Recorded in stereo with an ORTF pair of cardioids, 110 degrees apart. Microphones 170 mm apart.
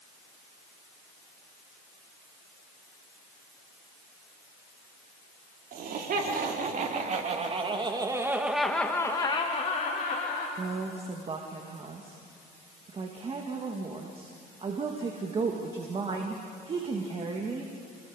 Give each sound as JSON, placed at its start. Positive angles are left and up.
{"t": 5.7, "sound": "laughter", "azimuth_deg": -60, "distance_m": 4.0}
{"t": 10.6, "sound": "a woman speaking", "azimuth_deg": -35, "distance_m": 2.0}